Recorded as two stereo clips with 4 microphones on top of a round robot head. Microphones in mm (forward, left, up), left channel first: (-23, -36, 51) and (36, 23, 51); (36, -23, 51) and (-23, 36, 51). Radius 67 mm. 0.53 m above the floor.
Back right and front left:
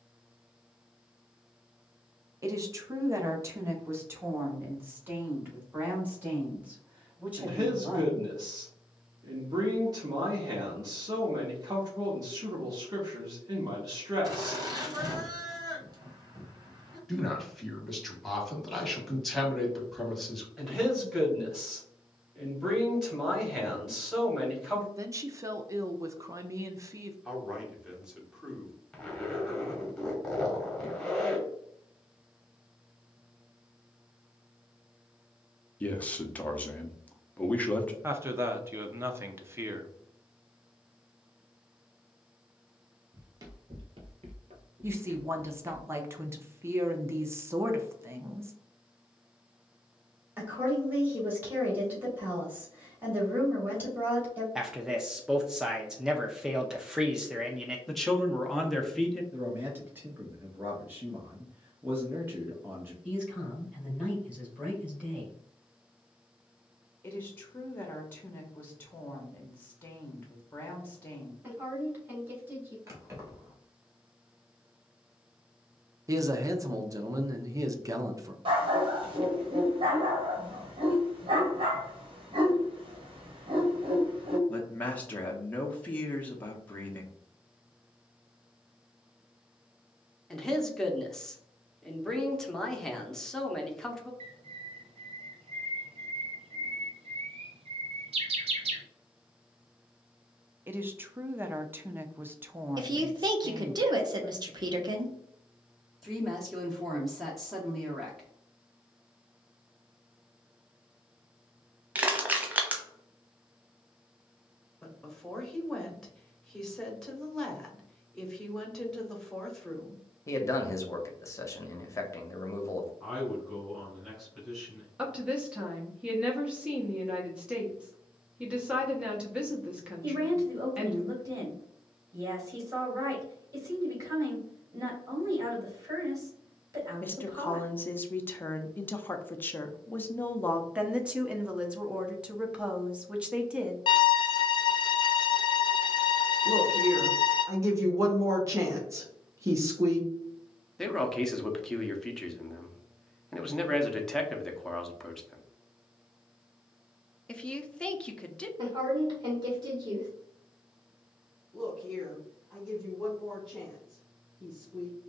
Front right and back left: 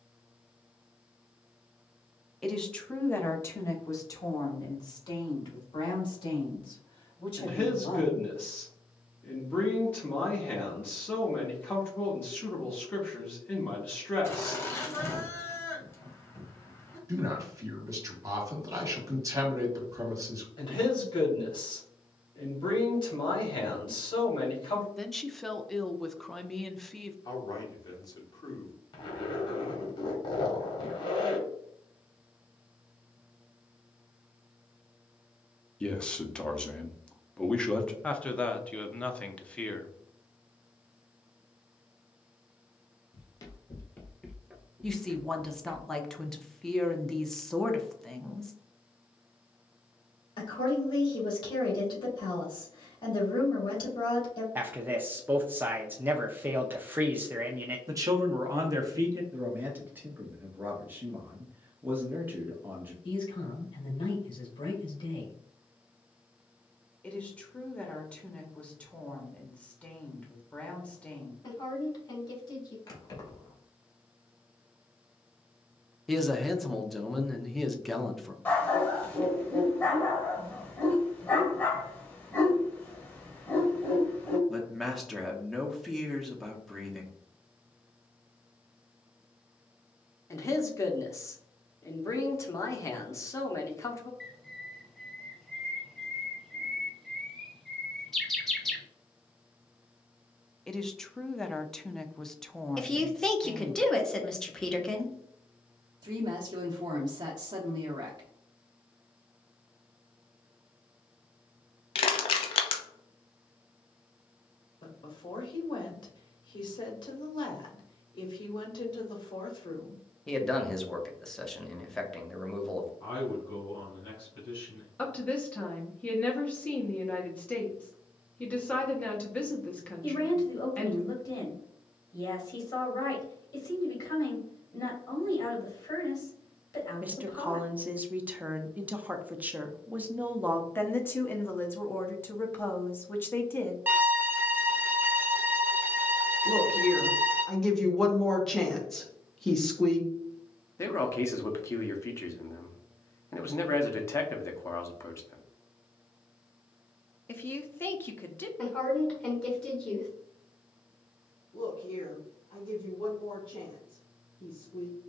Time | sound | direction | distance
2.4 | a woman speaking | 40° left | 1.0 m
7.4 | a man speaking | 15° left | 1.2 m
14.2 | laughter | 10° left | 2.0 m
17.1 | a man speaking | 140° left | 1.6 m
20.6 | a man speaking | 40° right | 2.5 m
25.0 | a woman speaking | 40° left | 0.7 m
27.2 | a man speaking | 35° right | 1.7 m
28.9 | a zipper | 50° right | 1.7 m
35.8 | a man speaking | 105° right | 0.8 m
38.0 | a man speaking | 15° left | 0.7 m
43.1 | running footsteps | 10° right | 0.9 m
44.8 | a woman speaking | 35° left | 0.8 m
50.4 | a woman speaking | 20° right | 2.5 m
54.5 | a man speaking | 120° left | 0.7 m
57.9 | a man speaking | 140° left | 0.9 m
59.3 | a man speaking | 90° left | 1.1 m
63.0 | a man speaking | 30° right | 2.5 m
67.0 | a woman speaking | 105° right | 1.1 m
71.4 | a woman speaking | 15° right | 2 m
72.9 | keys jangling | 10° right | 1.6 m
76.1 | a man speaking | 45° left | 0.8 m
78.5 | a dog barking | 25° left | 1.5 m
84.5 | a man speaking | 140° right | 0.9 m
90.3 | a man speaking | 55° right | 1.1 m
94.2 | a bird | 40° left | 0.8 m
100.7 | a woman speaking | 30° left | 0.7 m
102.8 | a woman speaking | 35° left | 1.0 m
106.0 | a woman speaking | 130° left | 0.9 m
112.0 | crushing | 25° right | 0.7 m
114.8 | a woman speaking | 55° right | 1.4 m
120.3 | a man speaking | 125° right | 1.1 m
123.0 | a man speaking | 45° right | 2.5 m
125.0 | a woman speaking | 10° right | 1.2 m
130.0 | a woman speaking | 5° right | 2.5 m
137.0 | a woman speaking | 175° right | 0.7 m
140.8 | a woman speaking | 20° right | 1.0 m
143.9 | a violin | 160° right | 0.5 m
146.4 | a woman speaking | 35° left | 1.3 m
150.8 | a man speaking | 55° right | 0.9 m
157.3 | a woman speaking | 70° right | 0.7 m
158.6 | a woman speaking | 25° left | 1.6 m
161.5 | a woman speaking | 45° right | 2.5 m